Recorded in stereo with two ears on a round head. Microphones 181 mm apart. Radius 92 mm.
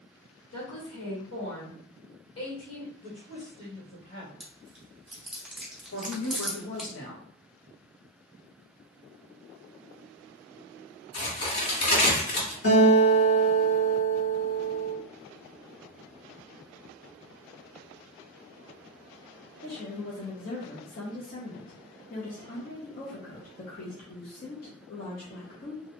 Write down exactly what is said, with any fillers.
Douglas Haig, born eighteen... The twisting of the pattern. Well, he knew where he was now. Fisher, who was an observer of some discernment, noticed under the overcoat the creased blue suit, large black boot,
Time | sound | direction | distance
0.5 | a woman speaking | 75° left (ahead or behind) | 1.6 m
3.0 | a man speaking | 60° left (ahead or behind) | 1.6 m
4.4 | chewing | 5° right (ahead or behind) | 0.5 m
5.9 | a woman speaking | 60° left (ahead or behind) | 1.1 m
11.1 | a crack | 45° left (ahead or behind) | 1.4 m
12.6 | a guitar | 55° left (ahead or behind) | 1.9 m
19.6 | a woman speaking | 40° left (ahead or behind) | 0.6 m